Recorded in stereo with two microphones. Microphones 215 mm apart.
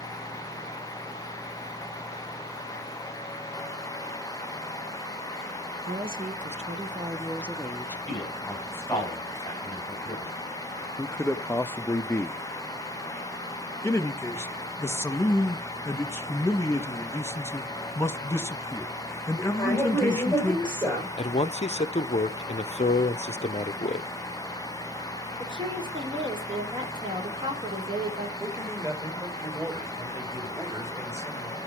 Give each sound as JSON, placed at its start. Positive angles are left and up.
{"t": 5.8, "sound": "a woman speaking", "side_deg": -50, "distance_m": 1.2}
{"t": 8.1, "sound": "a man speaking", "side_deg": 10, "distance_m": 8.0}
{"t": 11.0, "sound": "a man speaking", "side_deg": 10, "distance_m": 0.6}
{"t": 13.8, "sound": "a man speaking", "side_deg": 10, "distance_m": 1.8}
{"t": 19.6, "sound": "a woman speaking", "side_deg": 5, "distance_m": 5.5}
{"t": 21.2, "sound": "a man speaking", "side_deg": 30, "distance_m": 0.8}
{"t": 25.4, "sound": "a woman speaking", "side_deg": -20, "distance_m": 4.5}
{"t": 28.4, "sound": "a man speaking", "side_deg": -15, "distance_m": 3.0}